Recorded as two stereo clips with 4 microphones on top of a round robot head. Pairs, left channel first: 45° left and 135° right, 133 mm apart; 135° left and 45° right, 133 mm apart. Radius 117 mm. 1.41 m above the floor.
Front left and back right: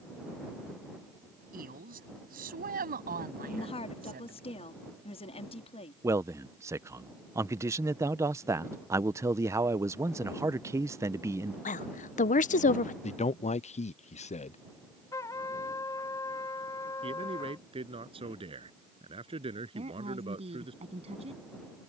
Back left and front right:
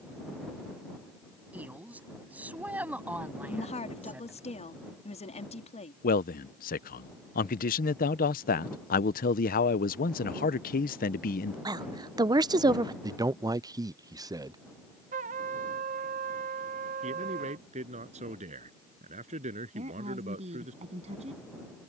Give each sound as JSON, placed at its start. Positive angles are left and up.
{"t": 1.5, "sound": "a woman speaking", "azimuth_deg": -125}
{"t": 3.4, "sound": "a woman speaking", "azimuth_deg": 95}
{"t": 6.0, "sound": "a man speaking", "azimuth_deg": 155}
{"t": 11.7, "sound": "a woman speaking", "azimuth_deg": 15}
{"t": 13.0, "sound": "a man speaking", "azimuth_deg": 15}
{"t": 15.1, "sound": "a trumpet", "azimuth_deg": -20}
{"t": 17.0, "sound": "a man speaking", "azimuth_deg": -85}
{"t": 19.7, "sound": "a woman speaking", "azimuth_deg": -90}